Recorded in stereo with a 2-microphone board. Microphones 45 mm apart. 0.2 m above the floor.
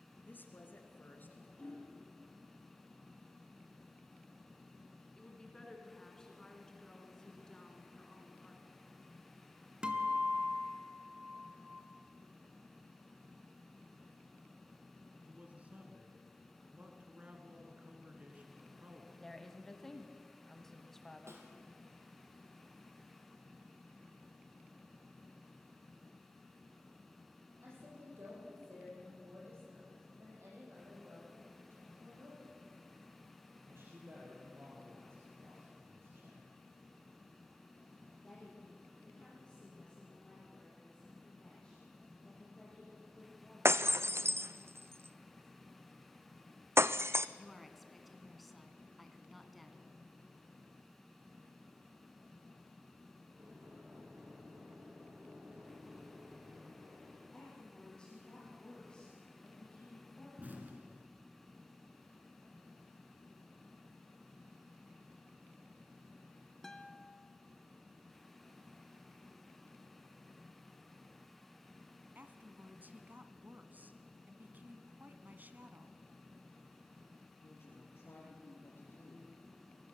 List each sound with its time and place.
0.3 s a woman speaking: 45° left (ahead or behind), 2.5 m
1.6 s hammering: 20° left (ahead or behind), 4.5 m
5.2 s a woman speaking: 15° left (ahead or behind), 2.5 m
9.8 s a guitar: 20° right (ahead or behind), 1.7 m
15.2 s a man speaking: 30° right (ahead or behind), 2 m
19.2 s a woman speaking: 10° left (ahead or behind), 1.1 m
21.3 s a snare drum: 80° right, 3.5 m
27.6 s a woman speaking: 70° right (ahead or behind), 9.5 m
33.7 s a man speaking: 60° right (ahead or behind), 5 m
38.2 s a woman speaking: 15° left (ahead or behind), 9 m
43.6 s breaking glass: 70° right (ahead or behind), 0.6 m
47.4 s a woman speaking: centre (ahead or behind), 1.9 m
53.4 s boiling: 40° right (ahead or behind), 9 m
57.3 s a woman speaking: 15° left (ahead or behind), 8 m
60.4 s an explosion: 40° right (ahead or behind), 2.5 m
66.6 s a guitar: 5° left (ahead or behind), 1.3 m
72.2 s a woman speaking: 40° right (ahead or behind), 1.4 m
77.4 s a woman speaking: 70° left (ahead or behind), 5 m